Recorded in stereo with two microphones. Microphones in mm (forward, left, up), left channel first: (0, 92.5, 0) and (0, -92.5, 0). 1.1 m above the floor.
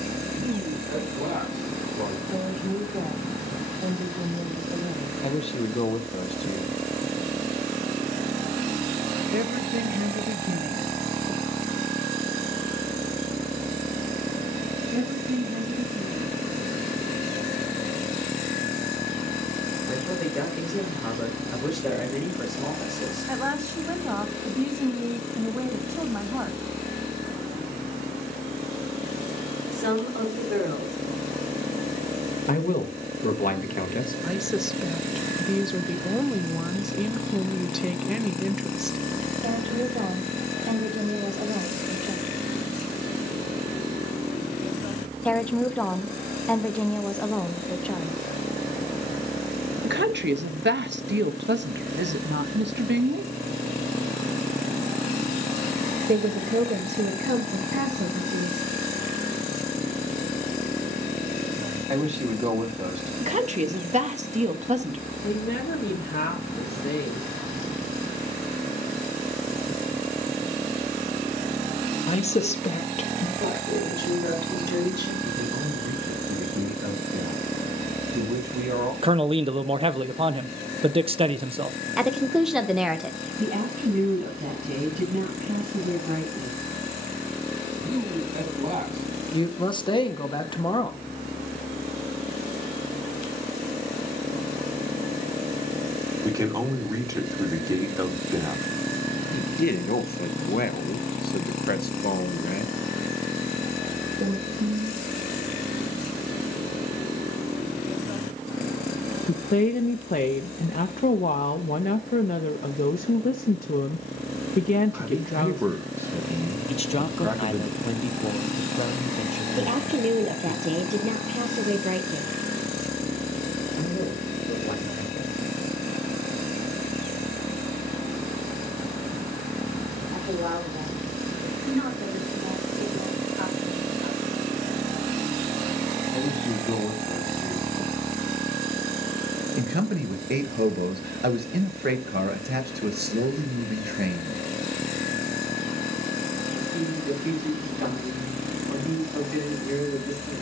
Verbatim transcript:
I wish he would go with us too. Everything has a beginning. Everything has a beginning. I told the young Indian Harbor I wish there are ready for small vessels. At last she went off, abusing me in a way that killed my heart. Some of the girls. I will, replied the Countess. I suspect these are the only ones in whom you take any interest. Andrew was on, and Virginia was alone in church. Carriage moved on, and Virginia was alone with Charlie. The country is a vast deal pleasanter, is it not, Mister Bingley? They were the pilgrims who had come from Passover feast. I wish he would go with us. The country is a vast deal pleasanter. They never mean half they say. I suspect. But if the Jew got to his dirty chin, we can only reach it through the gate of death, through which we are all... Colonel leaned a little more heavily upon him, but Dick steadied himself. At the conclusion of the narrative, the afternoon of that day did not pass away brightly. You, at last. You must stay and go back tomorrow. We can only reach it through the gate of death. He did it awfully well, said the crestfallen rat. Fourteen. He played and he played, and after a while, one after another of those who listened to him began to get drowsy. Each drop of islet went before the crowning adventure. The afternoon of that day did not pass away brightly. I will, replied the Countess. After a while, then, not that it's not able to talk to me about it. I wish you would go with us too. In company with eight hobos, I was in a freight car attached to a slowly moving train. Was he defeated and dying? Or he forbidden near the distant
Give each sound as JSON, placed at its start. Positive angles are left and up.
{"t": 0.3, "sound": "a man speaking", "side_deg": -80, "distance_m": 1.9}
{"t": 2.3, "sound": "a woman speaking", "side_deg": -50, "distance_m": 4.0}
{"t": 5.2, "sound": "a man speaking", "side_deg": 35, "distance_m": 0.7}
{"t": 9.3, "sound": "a woman speaking", "side_deg": -65, "distance_m": 0.8}
{"t": 14.9, "sound": "a woman speaking", "side_deg": -75, "distance_m": 7.0}
{"t": 19.9, "sound": "a man speaking", "side_deg": 0, "distance_m": 3.0}
{"t": 23.3, "sound": "a woman speaking", "side_deg": -15, "distance_m": 1.6}
{"t": 29.7, "sound": "a woman speaking", "side_deg": -85, "distance_m": 3.5}
{"t": 32.5, "sound": "a man speaking", "side_deg": 50, "distance_m": 1.3}
{"t": 34.2, "sound": "a woman speaking", "side_deg": -5, "distance_m": 0.6}
{"t": 39.4, "sound": "a woman speaking", "side_deg": -45, "distance_m": 2.5}
{"t": 45.2, "sound": "a woman speaking", "side_deg": 5, "distance_m": 0.7}
{"t": 49.8, "sound": "a woman speaking", "side_deg": -85, "distance_m": 0.8}
{"t": 56.1, "sound": "a woman speaking", "side_deg": -70, "distance_m": 1.0}
{"t": 61.9, "sound": "a man speaking", "side_deg": -40, "distance_m": 2.0}
{"t": 63.2, "sound": "a woman speaking", "side_deg": -40, "distance_m": 1.2}
{"t": 65.2, "sound": "a woman speaking", "side_deg": 70, "distance_m": 1.6}
{"t": 72.1, "sound": "a woman speaking", "side_deg": 40, "distance_m": 1.1}
{"t": 73.4, "sound": "a woman speaking", "side_deg": -75, "distance_m": 7.0}
{"t": 75.2, "sound": "a man speaking", "side_deg": -85, "distance_m": 5.5}
{"t": 79.0, "sound": "a man speaking", "side_deg": -30, "distance_m": 0.5}
{"t": 82.0, "sound": "a woman speaking", "side_deg": -5, "distance_m": 0.8}
{"t": 83.4, "sound": "a woman speaking", "side_deg": -55, "distance_m": 6.5}
{"t": 87.8, "sound": "a man speaking", "side_deg": -50, "distance_m": 4.0}
{"t": 89.3, "sound": "a man speaking", "side_deg": 25, "distance_m": 0.8}
{"t": 96.2, "sound": "a man speaking", "side_deg": -20, "distance_m": 1.3}
{"t": 99.3, "sound": "a man speaking", "side_deg": 60, "distance_m": 0.7}
{"t": 104.2, "sound": "a woman speaking", "side_deg": -75, "distance_m": 1.7}
{"t": 109.3, "sound": "a woman speaking", "side_deg": 55, "distance_m": 0.6}
{"t": 114.9, "sound": "a man speaking", "side_deg": -15, "distance_m": 1.1}
{"t": 116.7, "sound": "a man speaking", "side_deg": 35, "distance_m": 0.5}
{"t": 119.6, "sound": "a woman speaking", "side_deg": -40, "distance_m": 0.8}
{"t": 123.8, "sound": "a man speaking", "side_deg": 60, "distance_m": 1.8}
{"t": 130.1, "sound": "a woman speaking", "side_deg": -75, "distance_m": 6.5}
{"t": 131.6, "sound": "a woman speaking", "side_deg": -75, "distance_m": 5.5}
{"t": 136.1, "sound": "a man speaking", "side_deg": 10, "distance_m": 2.5}
{"t": 139.6, "sound": "a man speaking", "side_deg": -65, "distance_m": 1.1}
{"t": 146.5, "sound": "a man speaking", "side_deg": -90, "distance_m": 7.5}